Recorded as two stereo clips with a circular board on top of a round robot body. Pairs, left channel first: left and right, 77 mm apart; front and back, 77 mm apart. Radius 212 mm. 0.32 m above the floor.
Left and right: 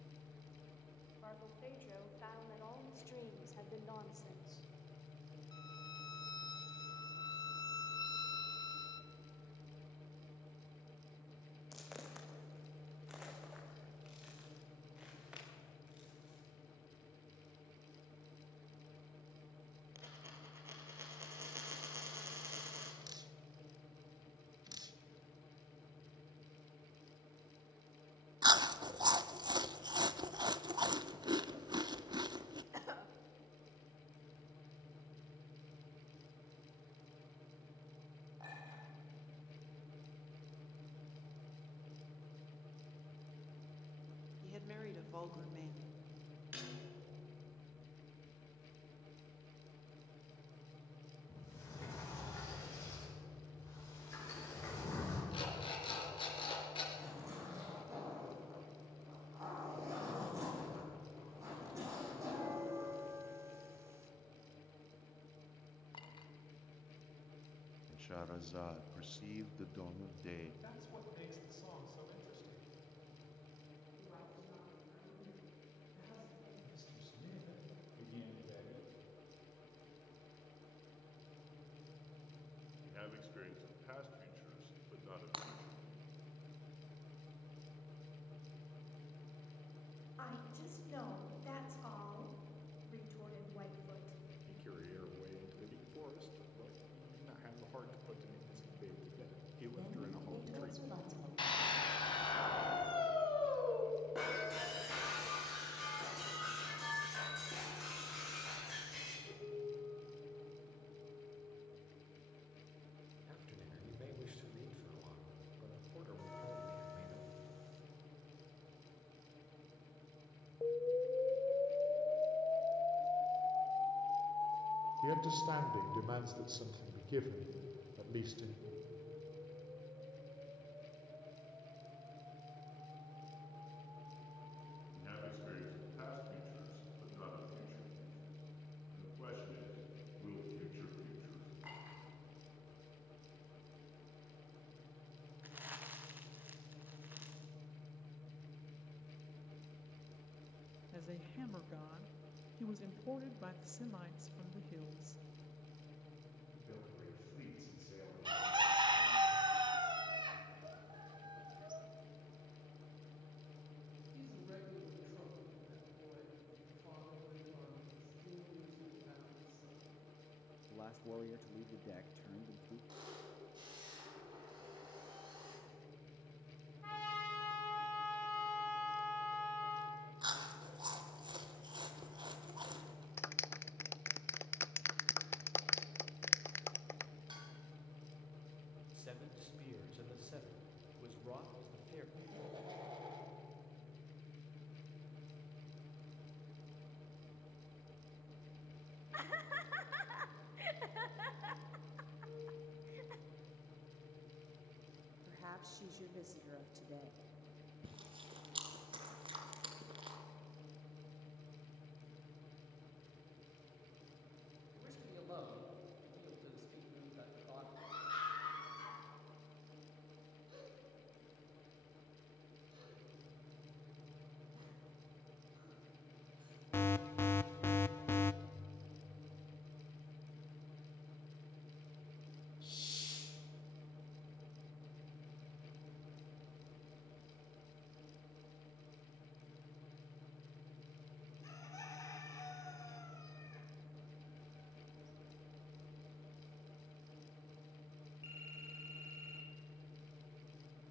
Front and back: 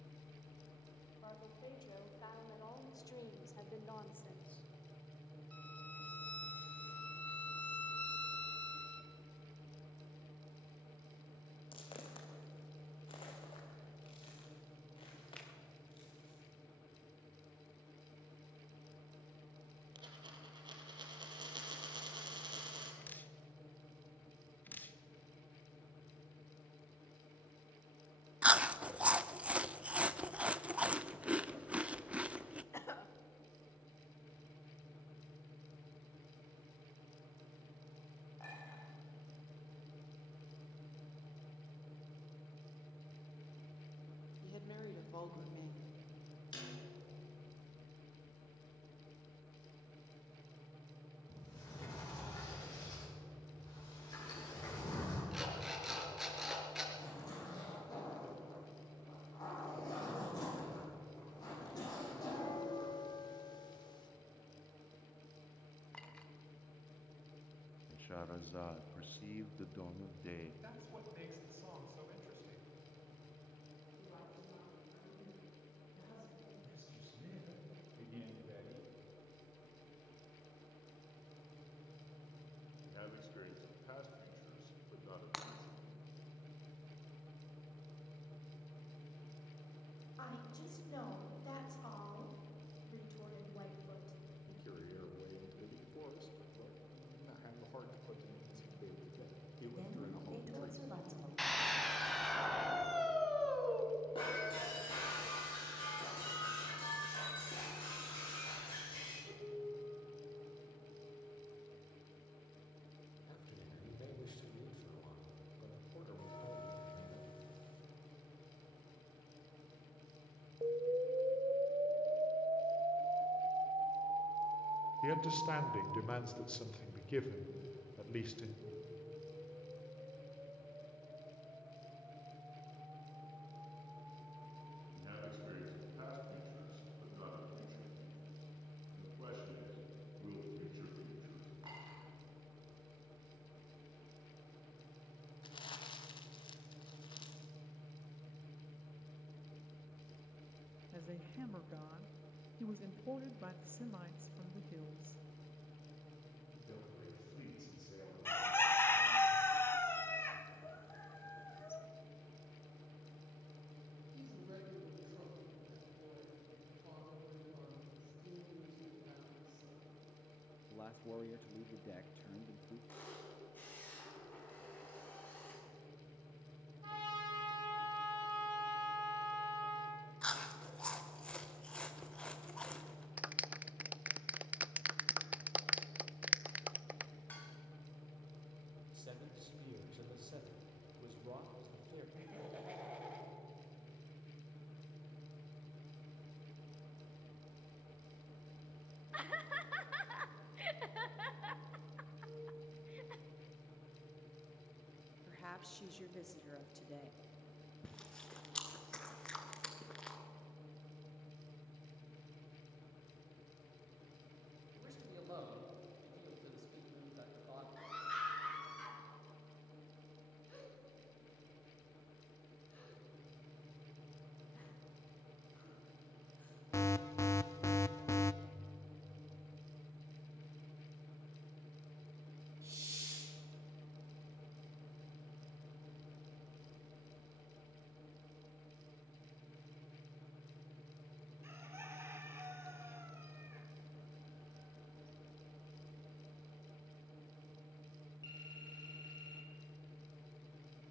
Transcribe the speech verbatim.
Barkilphedro found that all his dreams had been nonsense. He had married a vulgar man. And Shahrazad perceived the dawn of day. That's what makes the song so interesting. You like the song? I do. Now how's it end? Mister Smith, began Betty. We have experience of past futures, but not of future. I just know, that's all, retorted Whitefoot. He carried her away into the deep forest, but he did not have the heart to put them in his baby's bed. He left her in a hollow tree. They told Sir Lancelot. After dinner, you may wish to read for a while, but the porter will call you when you may not. The understanding demands that something be given, at least in... We have experience of past futures, but not of future futures. And the question is, will future futures? As a hammer god, he was imported by the Semites from the hills. He built great fleets and sailed. He's a regular trouble, that boy. Following on schemes without his son. The last warrior to leave the deck turned and threw... seventh spear to the seventh was wrought with the fair... Perhaps she's your visitor of today. You wish to be alone and to be able to speak news that your thought...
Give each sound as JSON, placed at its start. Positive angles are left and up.
{"t": 1.2, "sound": "a woman speaking", "azimuth_deg": 20, "distance_m": 3.0}
{"t": 5.5, "sound": "a violin", "azimuth_deg": 70, "distance_m": 1.7}
{"t": 11.7, "sound": "footsteps", "azimuth_deg": 0, "distance_m": 2.0}
{"t": 15.4, "sound": "a finger snap", "azimuth_deg": 80, "distance_m": 3.0}
{"t": 19.9, "sound": "a dropped coin", "azimuth_deg": -150, "distance_m": 2.0}
{"t": 23.0, "sound": "dripping", "azimuth_deg": -65, "distance_m": 1.2}
{"t": 28.4, "sound": "chewing", "azimuth_deg": -105, "distance_m": 0.7}
{"t": 32.7, "sound": "a cough", "azimuth_deg": -50, "distance_m": 1.2}
{"t": 38.4, "sound": "a clink", "azimuth_deg": -60, "distance_m": 7.5}
{"t": 44.4, "sound": "a woman speaking", "azimuth_deg": -5, "distance_m": 1.8}
{"t": 46.5, "sound": "a snare drum", "azimuth_deg": -25, "distance_m": 7.0}
{"t": 51.3, "sound": "a sliding door", "azimuth_deg": 35, "distance_m": 9.0}
{"t": 55.3, "sound": "an alarm clock", "azimuth_deg": 95, "distance_m": 3.5}
{"t": 56.9, "sound": "a zipper", "azimuth_deg": -40, "distance_m": 9.0}
{"t": 62.3, "sound": "a bell", "azimuth_deg": -30, "distance_m": 0.7}
{"t": 65.9, "sound": "a clink", "azimuth_deg": 80, "distance_m": 1.3}
{"t": 67.9, "sound": "a man speaking", "azimuth_deg": 25, "distance_m": 1.0}
{"t": 70.6, "sound": "a man speaking", "azimuth_deg": 120, "distance_m": 4.0}
{"t": 74.0, "sound": "a woman speaking", "azimuth_deg": 15, "distance_m": 7.0}
{"t": 76.6, "sound": "a man speaking", "azimuth_deg": 120, "distance_m": 3.5}
{"t": 82.8, "sound": "a man speaking", "azimuth_deg": -15, "distance_m": 2.5}
{"t": 85.3, "sound": "breaking glass", "azimuth_deg": -90, "distance_m": 1.8}
{"t": 90.2, "sound": "a woman speaking", "azimuth_deg": 30, "distance_m": 3.5}
{"t": 94.5, "sound": "a man speaking", "azimuth_deg": -15, "distance_m": 2.5}
{"t": 99.7, "sound": "a woman speaking", "azimuth_deg": -120, "distance_m": 3.0}
{"t": 101.4, "sound": "a scream", "azimuth_deg": 90, "distance_m": 4.0}
{"t": 104.2, "sound": "breaking glass", "azimuth_deg": -5, "distance_m": 8.5}
{"t": 109.3, "sound": "a piano", "azimuth_deg": 135, "distance_m": 5.5}
{"t": 113.3, "sound": "a man speaking", "azimuth_deg": -15, "distance_m": 3.0}
{"t": 116.2, "sound": "a bell", "azimuth_deg": 5, "distance_m": 2.0}
{"t": 120.6, "sound": "an explosion", "azimuth_deg": 160, "distance_m": 0.8}
{"t": 125.0, "sound": "a man speaking", "azimuth_deg": -75, "distance_m": 1.9}
{"t": 128.6, "sound": "an explosion", "azimuth_deg": -105, "distance_m": 1.1}
{"t": 134.9, "sound": "a man speaking", "azimuth_deg": 150, "distance_m": 5.5}
{"t": 141.6, "sound": "a clink", "azimuth_deg": -160, "distance_m": 6.5}
{"t": 145.4, "sound": "crumpling", "azimuth_deg": -20, "distance_m": 0.9}
{"t": 150.9, "sound": "a woman speaking", "azimuth_deg": -165, "distance_m": 1.0}
{"t": 156.5, "sound": "a man speaking", "azimuth_deg": 35, "distance_m": 9.5}
{"t": 158.2, "sound": "a bird", "azimuth_deg": -65, "distance_m": 0.8}
{"t": 164.1, "sound": "a woman speaking", "azimuth_deg": -155, "distance_m": 4.0}
{"t": 170.7, "sound": "a man speaking", "azimuth_deg": 50, "distance_m": 0.9}
{"t": 172.9, "sound": "a camera shutter", "azimuth_deg": -65, "distance_m": 5.5}
{"t": 176.8, "sound": "a trumpet", "azimuth_deg": 160, "distance_m": 6.0}
{"t": 180.2, "sound": "chewing", "azimuth_deg": -75, "distance_m": 1.7}
{"t": 183.2, "sound": "a clap", "azimuth_deg": 120, "distance_m": 0.7}
{"t": 187.3, "sound": "dishes clattering", "azimuth_deg": -70, "distance_m": 3.5}
{"t": 188.9, "sound": "a man speaking", "azimuth_deg": -165, "distance_m": 2.0}
{"t": 192.2, "sound": "laughter", "azimuth_deg": -110, "distance_m": 4.5}
{"t": 199.1, "sound": "laughter", "azimuth_deg": -120, "distance_m": 1.0}
{"t": 202.2, "sound": "a piano", "azimuth_deg": -135, "distance_m": 8.5}
{"t": 205.3, "sound": "a woman speaking", "azimuth_deg": -85, "distance_m": 1.3}
{"t": 207.8, "sound": "chewing", "azimuth_deg": -80, "distance_m": 1.3}
{"t": 214.8, "sound": "a man speaking", "azimuth_deg": -135, "distance_m": 3.0}
{"t": 217.8, "sound": "a scream", "azimuth_deg": 75, "distance_m": 4.0}
{"t": 220.5, "sound": "a gasp", "azimuth_deg": -70, "distance_m": 3.5}
{"t": 226.7, "sound": "an alarm", "azimuth_deg": 40, "distance_m": 0.9}
{"t": 232.6, "sound": "a hiss", "azimuth_deg": 125, "distance_m": 3.5}
{"t": 241.4, "sound": "a bird", "azimuth_deg": 125, "distance_m": 1.7}
{"t": 248.2, "sound": "a phone ringing", "azimuth_deg": -35, "distance_m": 3.5}